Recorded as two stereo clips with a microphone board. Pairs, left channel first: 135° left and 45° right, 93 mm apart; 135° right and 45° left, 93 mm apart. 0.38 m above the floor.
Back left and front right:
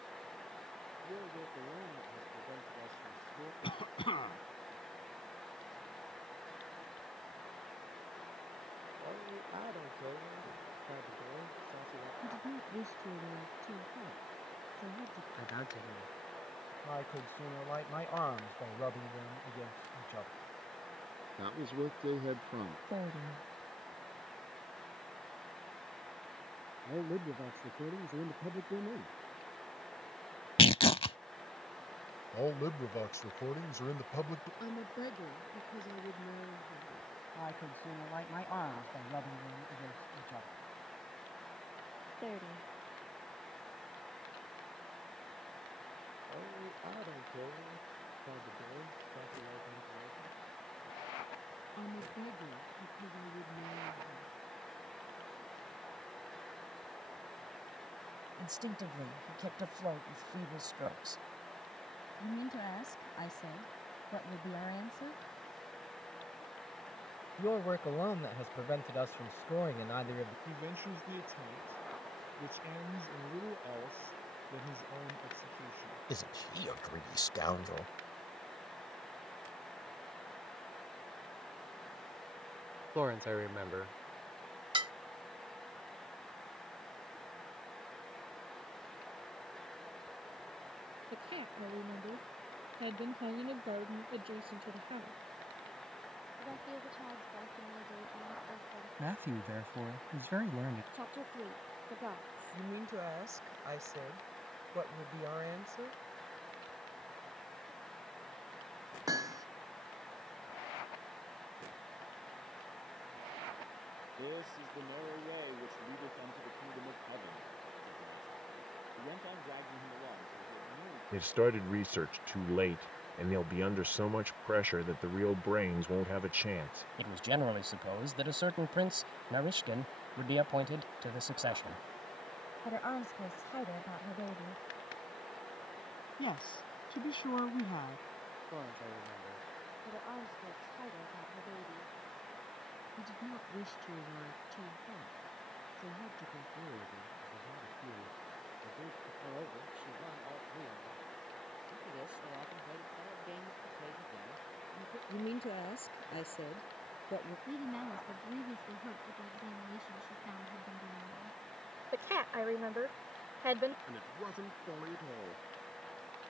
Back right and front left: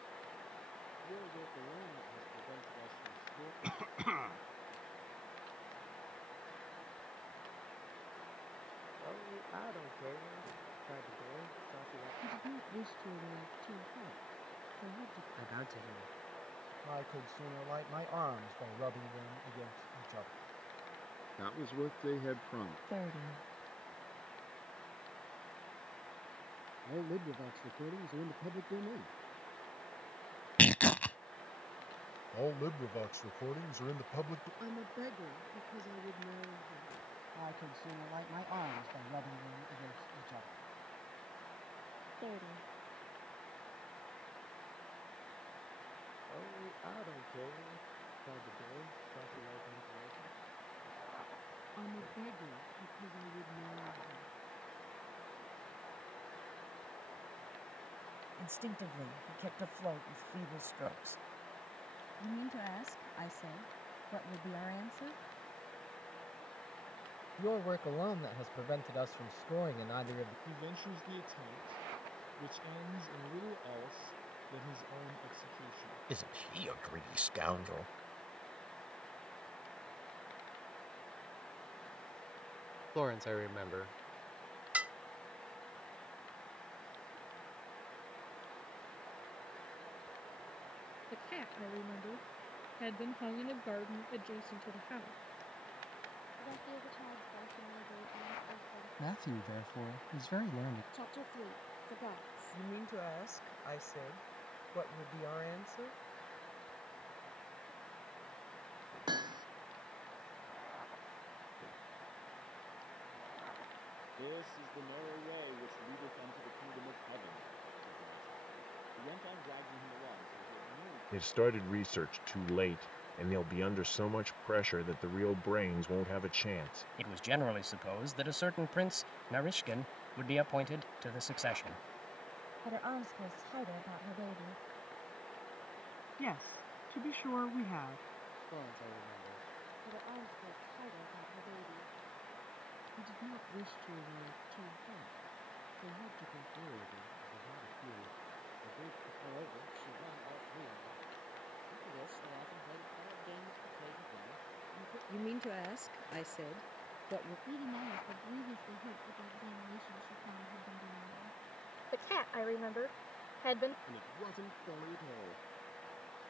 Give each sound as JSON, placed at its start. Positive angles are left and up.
{"t": 1.0, "sound": "a man speaking", "azimuth_deg": -100}
{"t": 3.6, "sound": "a cough", "azimuth_deg": 125}
{"t": 9.0, "sound": "a man speaking", "azimuth_deg": -25}
{"t": 12.2, "sound": "a woman speaking", "azimuth_deg": 10}
{"t": 15.4, "sound": "a man speaking", "azimuth_deg": 90}
{"t": 16.8, "sound": "a man speaking", "azimuth_deg": 75}
{"t": 21.4, "sound": "a man speaking", "azimuth_deg": -60}
{"t": 22.9, "sound": "a woman speaking", "azimuth_deg": -40}
{"t": 26.9, "sound": "a man speaking", "azimuth_deg": 20}
{"t": 30.6, "sound": "tearing paper", "azimuth_deg": 150}
{"t": 32.3, "sound": "a man speaking", "azimuth_deg": 180}
{"t": 34.6, "sound": "a woman speaking", "azimuth_deg": 95}
{"t": 37.4, "sound": "a man speaking", "azimuth_deg": 65}
{"t": 42.2, "sound": "a woman speaking", "azimuth_deg": 50}
{"t": 46.3, "sound": "a man speaking", "azimuth_deg": -55}
{"t": 51.8, "sound": "a woman speaking", "azimuth_deg": 150}
{"t": 58.4, "sound": "a woman speaking", "azimuth_deg": -15}
{"t": 62.2, "sound": "a woman speaking", "azimuth_deg": 175}
{"t": 67.4, "sound": "a man speaking", "azimuth_deg": -170}
{"t": 70.5, "sound": "a man speaking", "azimuth_deg": 20}
{"t": 76.1, "sound": "a man speaking", "azimuth_deg": 115}
{"t": 83.0, "sound": "a man speaking", "azimuth_deg": -40}
{"t": 84.7, "sound": "dishes clattering", "azimuth_deg": -30}
{"t": 91.1, "sound": "a woman speaking", "azimuth_deg": -55}
{"t": 96.4, "sound": "a woman speaking", "azimuth_deg": -125}
{"t": 99.0, "sound": "a man speaking", "azimuth_deg": -110}
{"t": 100.9, "sound": "a woman speaking", "azimuth_deg": -115}
{"t": 102.5, "sound": "a woman speaking", "azimuth_deg": -85}
{"t": 109.1, "sound": "hammering", "azimuth_deg": 5}
{"t": 114.2, "sound": "a man speaking", "azimuth_deg": 0}
{"t": 121.1, "sound": "a man speaking", "azimuth_deg": -80}
{"t": 127.0, "sound": "a man speaking", "azimuth_deg": -40}
{"t": 132.7, "sound": "a woman speaking", "azimuth_deg": 80}
{"t": 136.2, "sound": "a woman speaking", "azimuth_deg": 155}
{"t": 138.5, "sound": "a man speaking", "azimuth_deg": -115}
{"t": 139.8, "sound": "a woman speaking", "azimuth_deg": 45}
{"t": 143.0, "sound": "a woman speaking", "azimuth_deg": 45}
{"t": 146.6, "sound": "a man speaking", "azimuth_deg": -30}
{"t": 149.2, "sound": "a man speaking", "azimuth_deg": 35}
{"t": 155.1, "sound": "a woman speaking", "azimuth_deg": 130}
{"t": 157.5, "sound": "a woman speaking", "azimuth_deg": 40}
{"t": 161.9, "sound": "a woman speaking", "azimuth_deg": -90}
{"t": 163.9, "sound": "a man speaking", "azimuth_deg": -120}